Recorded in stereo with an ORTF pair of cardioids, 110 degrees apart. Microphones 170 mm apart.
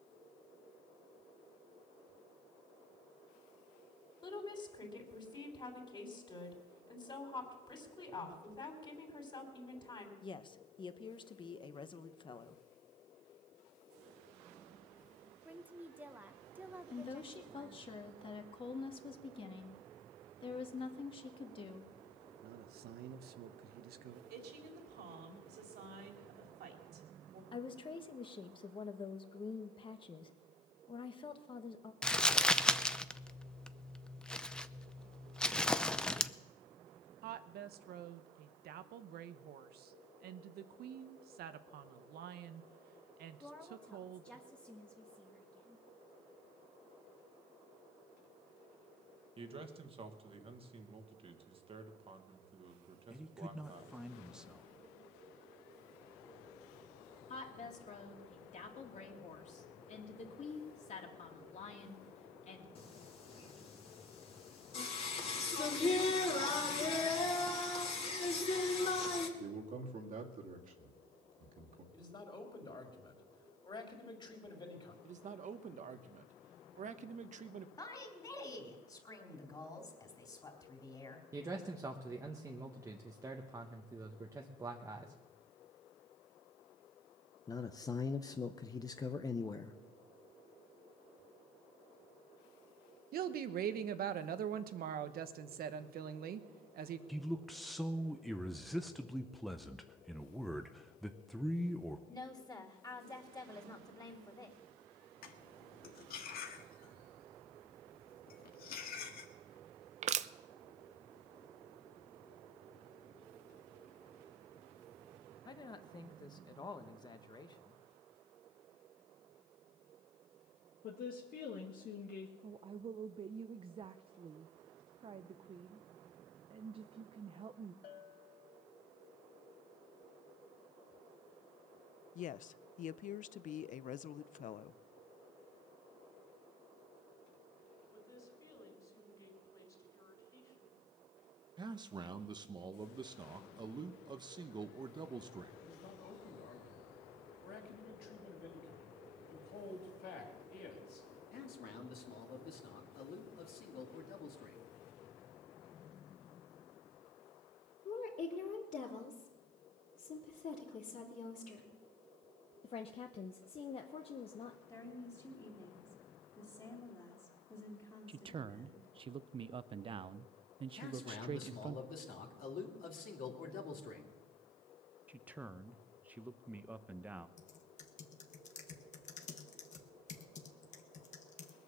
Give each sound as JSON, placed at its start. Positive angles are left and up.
{"t": 4.2, "sound": "a woman speaking", "azimuth_deg": 25, "distance_m": 4.0}
{"t": 10.2, "sound": "a woman speaking", "azimuth_deg": 30, "distance_m": 1.1}
{"t": 15.4, "sound": "a woman speaking", "azimuth_deg": -10, "distance_m": 1.3}
{"t": 16.9, "sound": "a woman speaking", "azimuth_deg": 30, "distance_m": 1.9}
{"t": 22.4, "sound": "a man speaking", "azimuth_deg": -70, "distance_m": 0.8}
{"t": 24.3, "sound": "a woman speaking", "azimuth_deg": -70, "distance_m": 3.0}
{"t": 27.5, "sound": "a woman speaking", "azimuth_deg": 30, "distance_m": 1.4}
{"t": 32.0, "sound": "crumpling", "azimuth_deg": 5, "distance_m": 0.6}
{"t": 37.2, "sound": "a woman speaking", "azimuth_deg": -70, "distance_m": 0.8}
{"t": 43.4, "sound": "a woman speaking", "azimuth_deg": 5, "distance_m": 1.3}
{"t": 49.4, "sound": "a man speaking", "azimuth_deg": -35, "distance_m": 1.7}
{"t": 53.1, "sound": "a man speaking", "azimuth_deg": -5, "distance_m": 0.8}
{"t": 57.3, "sound": "a woman speaking", "azimuth_deg": 45, "distance_m": 3.0}
{"t": 62.8, "sound": "singing", "azimuth_deg": 35, "distance_m": 2.5}
{"t": 69.4, "sound": "a man speaking", "azimuth_deg": -50, "distance_m": 2.0}
{"t": 71.9, "sound": "a man speaking", "azimuth_deg": 25, "distance_m": 3.5}
{"t": 75.0, "sound": "a man speaking", "azimuth_deg": -45, "distance_m": 1.3}
{"t": 77.8, "sound": "a woman speaking", "azimuth_deg": 25, "distance_m": 4.0}
{"t": 81.3, "sound": "a man speaking", "azimuth_deg": -20, "distance_m": 1.2}
{"t": 87.5, "sound": "a man speaking", "azimuth_deg": 20, "distance_m": 0.7}
{"t": 93.1, "sound": "a woman speaking", "azimuth_deg": -60, "distance_m": 1.1}
{"t": 97.1, "sound": "a man speaking", "azimuth_deg": 0, "distance_m": 0.7}
{"t": 102.1, "sound": "a woman speaking", "azimuth_deg": 25, "distance_m": 3.0}
{"t": 105.2, "sound": "cutlery clinking", "azimuth_deg": 65, "distance_m": 1.7}
{"t": 110.0, "sound": "crushing", "azimuth_deg": -45, "distance_m": 0.6}
{"t": 115.5, "sound": "a man speaking", "azimuth_deg": 25, "distance_m": 1.3}
{"t": 120.8, "sound": "a woman speaking", "azimuth_deg": 60, "distance_m": 1.8}
{"t": 122.4, "sound": "a woman speaking", "azimuth_deg": -35, "distance_m": 0.6}
{"t": 127.8, "sound": "a bell", "azimuth_deg": 65, "distance_m": 1.5}
{"t": 132.2, "sound": "a woman speaking", "azimuth_deg": 50, "distance_m": 0.5}
{"t": 137.9, "sound": "a woman speaking", "azimuth_deg": 20, "distance_m": 4.0}
{"t": 141.6, "sound": "a man speaking", "azimuth_deg": -25, "distance_m": 0.8}
{"t": 145.6, "sound": "a man speaking", "azimuth_deg": 70, "distance_m": 3.5}
{"t": 151.3, "sound": "a man speaking", "azimuth_deg": 60, "distance_m": 2.5}
{"t": 157.8, "sound": "a woman speaking", "azimuth_deg": 50, "distance_m": 3.0}
{"t": 162.6, "sound": "a woman speaking", "azimuth_deg": 35, "distance_m": 0.9}
{"t": 164.7, "sound": "a woman speaking", "azimuth_deg": 20, "distance_m": 3.5}
{"t": 168.1, "sound": "a man speaking", "azimuth_deg": -30, "distance_m": 0.5}
{"t": 170.8, "sound": "a man speaking", "azimuth_deg": 55, "distance_m": 3.0}
{"t": 175.1, "sound": "a man speaking", "azimuth_deg": -10, "distance_m": 0.7}
{"t": 177.4, "sound": "typing on a keyboard", "azimuth_deg": 45, "distance_m": 1.5}